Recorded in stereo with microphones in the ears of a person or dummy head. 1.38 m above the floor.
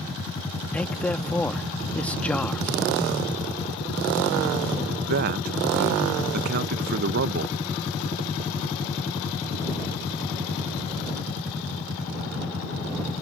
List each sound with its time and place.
0.7 s a man speaking: 10° left (ahead or behind)
5.1 s a man speaking: 50° right (ahead or behind)